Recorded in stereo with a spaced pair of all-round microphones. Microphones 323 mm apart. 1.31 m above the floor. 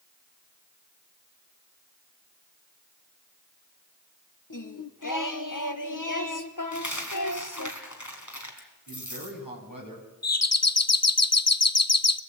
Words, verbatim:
In very hot weather,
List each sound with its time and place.
4.5 s singing: 70° left (ahead or behind), 1.5 m
6.7 s a dropped coin: 60° left (ahead or behind), 3.5 m
8.9 s a man speaking: 85° left, 7.5 m
10.2 s a doorbell: 50° left (ahead or behind), 0.7 m